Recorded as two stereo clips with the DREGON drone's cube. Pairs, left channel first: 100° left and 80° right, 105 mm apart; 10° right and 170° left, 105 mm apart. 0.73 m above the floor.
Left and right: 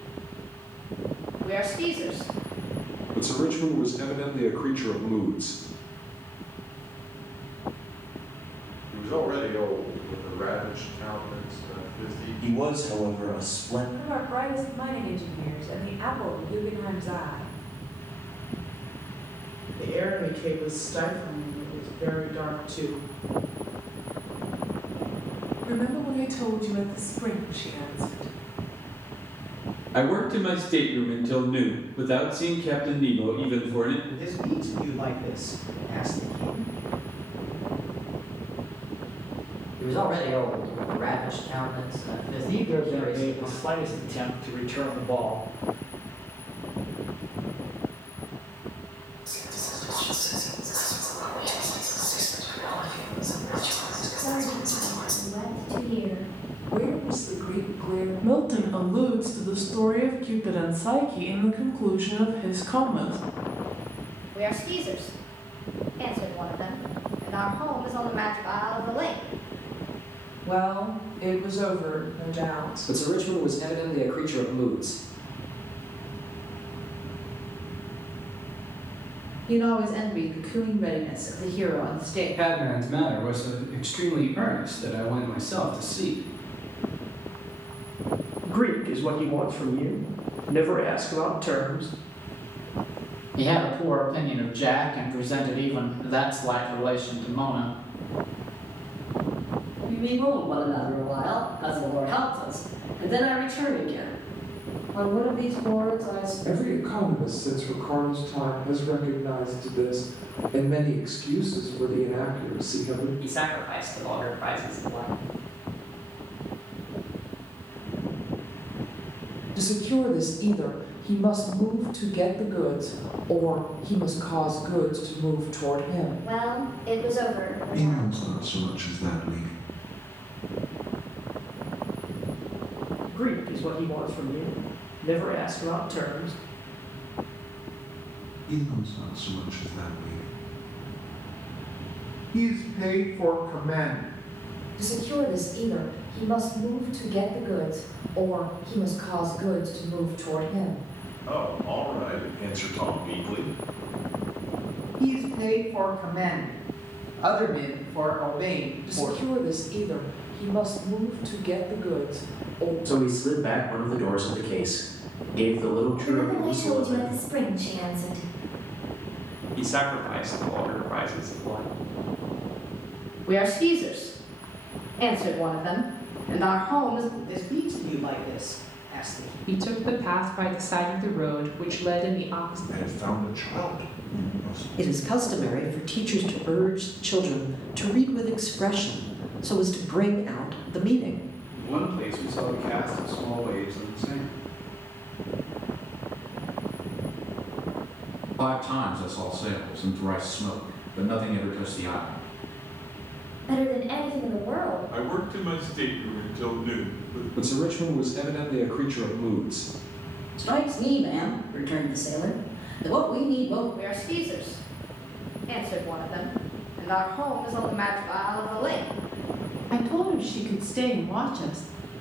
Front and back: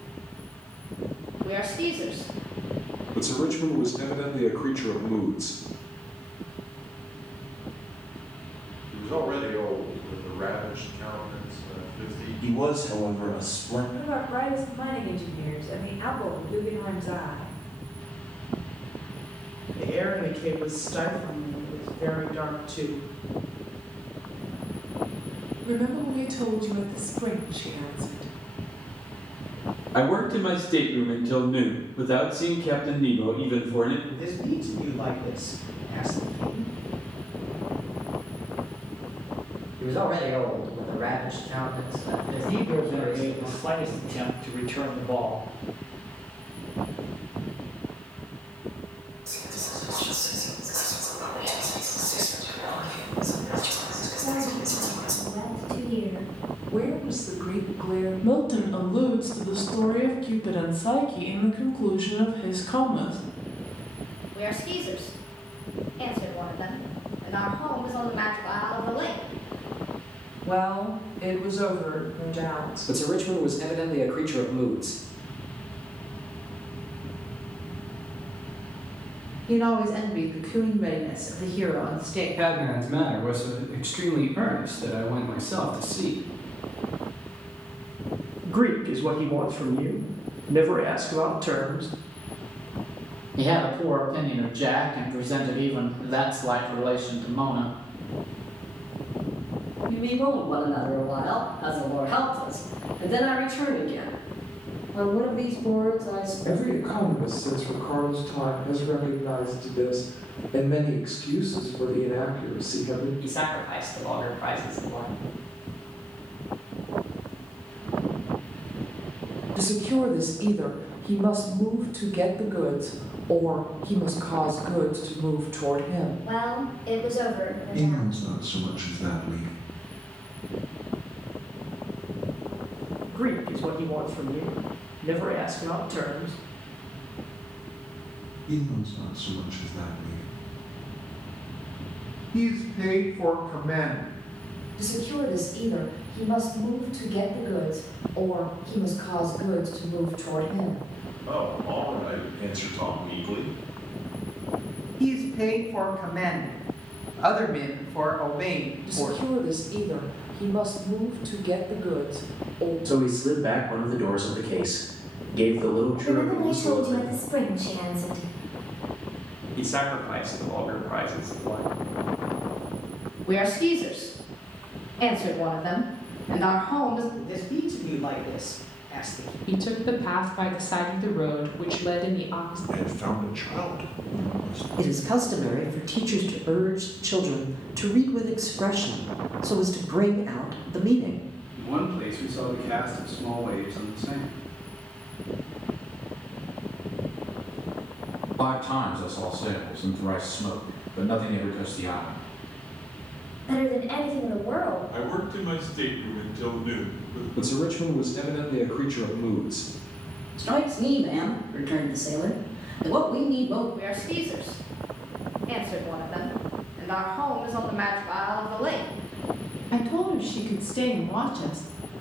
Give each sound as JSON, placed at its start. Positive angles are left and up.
{"t": 1.4, "sound": "a woman speaking", "azimuth_deg": -165, "distance_m": 0.6}
{"t": 3.1, "sound": "a man speaking", "azimuth_deg": 35, "distance_m": 0.7}
{"t": 8.9, "sound": "a man speaking", "azimuth_deg": 120, "distance_m": 0.9}
{"t": 12.4, "sound": "a man speaking", "azimuth_deg": -40, "distance_m": 2.0}
{"t": 13.9, "sound": "a woman speaking", "azimuth_deg": -40, "distance_m": 1.9}
{"t": 19.8, "sound": "a woman speaking", "azimuth_deg": -100, "distance_m": 0.8}
{"t": 25.6, "sound": "a woman speaking", "azimuth_deg": 160, "distance_m": 0.6}
{"t": 29.9, "sound": "a man speaking", "azimuth_deg": 0, "distance_m": 1.5}
{"t": 34.0, "sound": "a man speaking", "azimuth_deg": -30, "distance_m": 1.7}
{"t": 39.8, "sound": "a man speaking", "azimuth_deg": 145, "distance_m": 1.8}
{"t": 42.5, "sound": "a man speaking", "azimuth_deg": 65, "distance_m": 0.8}
{"t": 49.3, "sound": "whispering", "azimuth_deg": 115, "distance_m": 0.9}
{"t": 54.1, "sound": "a woman speaking", "azimuth_deg": 150, "distance_m": 1.7}
{"t": 56.7, "sound": "a woman speaking", "azimuth_deg": -115, "distance_m": 0.8}
{"t": 58.2, "sound": "a woman speaking", "azimuth_deg": -15, "distance_m": 0.7}
{"t": 64.3, "sound": "a woman speaking", "azimuth_deg": -20, "distance_m": 0.9}
{"t": 70.5, "sound": "a woman speaking", "azimuth_deg": 50, "distance_m": 1.3}
{"t": 72.9, "sound": "a man speaking", "azimuth_deg": 80, "distance_m": 0.9}
{"t": 79.5, "sound": "a woman speaking", "azimuth_deg": -130, "distance_m": 0.8}
{"t": 82.4, "sound": "a man speaking", "azimuth_deg": -150, "distance_m": 0.9}
{"t": 88.5, "sound": "a man speaking", "azimuth_deg": 165, "distance_m": 0.5}
{"t": 93.4, "sound": "a man speaking", "azimuth_deg": 130, "distance_m": 1.0}
{"t": 99.9, "sound": "a man speaking", "azimuth_deg": -15, "distance_m": 1.6}
{"t": 104.9, "sound": "a woman speaking", "azimuth_deg": 40, "distance_m": 1.4}
{"t": 106.5, "sound": "a woman speaking", "azimuth_deg": -35, "distance_m": 0.9}
{"t": 113.2, "sound": "a man speaking", "azimuth_deg": 30, "distance_m": 1.4}
{"t": 119.6, "sound": "a woman speaking", "azimuth_deg": 115, "distance_m": 0.6}
{"t": 126.2, "sound": "a woman speaking", "azimuth_deg": 25, "distance_m": 1.3}
{"t": 127.7, "sound": "a man speaking", "azimuth_deg": 155, "distance_m": 1.4}
{"t": 133.1, "sound": "a man speaking", "azimuth_deg": 120, "distance_m": 0.7}
{"t": 138.5, "sound": "a man speaking", "azimuth_deg": 120, "distance_m": 1.3}
{"t": 142.3, "sound": "a man speaking", "azimuth_deg": 60, "distance_m": 0.7}
{"t": 144.8, "sound": "a woman speaking", "azimuth_deg": -30, "distance_m": 1.8}
{"t": 151.3, "sound": "a man speaking", "azimuth_deg": 170, "distance_m": 1.2}
{"t": 155.0, "sound": "a man speaking", "azimuth_deg": -100, "distance_m": 0.8}
{"t": 158.9, "sound": "a woman speaking", "azimuth_deg": -155, "distance_m": 0.6}
{"t": 162.8, "sound": "a man speaking", "azimuth_deg": 165, "distance_m": 1.3}
{"t": 166.0, "sound": "a woman speaking", "azimuth_deg": -25, "distance_m": 1.7}
{"t": 169.6, "sound": "a man speaking", "azimuth_deg": -5, "distance_m": 0.7}
{"t": 173.3, "sound": "a woman speaking", "azimuth_deg": 30, "distance_m": 1.4}
{"t": 177.1, "sound": "a man speaking", "azimuth_deg": -55, "distance_m": 0.7}
{"t": 179.5, "sound": "a woman speaking", "azimuth_deg": -35, "distance_m": 0.7}
{"t": 182.7, "sound": "a man speaking", "azimuth_deg": 70, "distance_m": 0.6}
{"t": 184.8, "sound": "a man speaking", "azimuth_deg": 180, "distance_m": 0.5}
{"t": 191.6, "sound": "a man speaking", "azimuth_deg": 180, "distance_m": 1.3}
{"t": 198.4, "sound": "a man speaking", "azimuth_deg": -15, "distance_m": 1.4}
{"t": 203.5, "sound": "a woman speaking", "azimuth_deg": -30, "distance_m": 0.8}
{"t": 204.9, "sound": "a man speaking", "azimuth_deg": -15, "distance_m": 1.9}
{"t": 207.4, "sound": "a man speaking", "azimuth_deg": -5, "distance_m": 0.5}
{"t": 210.4, "sound": "a woman speaking", "azimuth_deg": 125, "distance_m": 1.5}
{"t": 213.8, "sound": "a woman speaking", "azimuth_deg": 130, "distance_m": 0.7}
{"t": 219.7, "sound": "a woman speaking", "azimuth_deg": 0, "distance_m": 0.9}